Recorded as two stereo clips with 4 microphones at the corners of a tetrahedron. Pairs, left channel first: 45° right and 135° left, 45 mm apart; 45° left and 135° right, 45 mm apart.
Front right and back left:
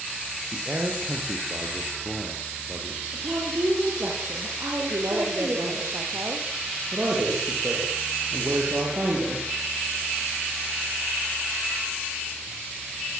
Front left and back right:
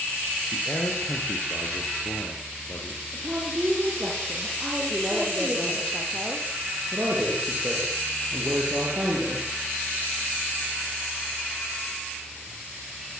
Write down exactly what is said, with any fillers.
The arid countryside was blank, Buddy. Upon due reflection, I do know what it is, Mister Sawtelle. What are they, she said, and where shall I find them?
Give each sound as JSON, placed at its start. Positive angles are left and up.
{"t": 0.5, "sound": "a man speaking", "azimuth_deg": 75, "distance_m": 5.0}
{"t": 3.1, "sound": "a woman speaking", "azimuth_deg": 175, "distance_m": 8.0}
{"t": 4.9, "sound": "a woman speaking", "azimuth_deg": 135, "distance_m": 6.0}
{"t": 6.9, "sound": "a man speaking", "azimuth_deg": 180, "distance_m": 7.0}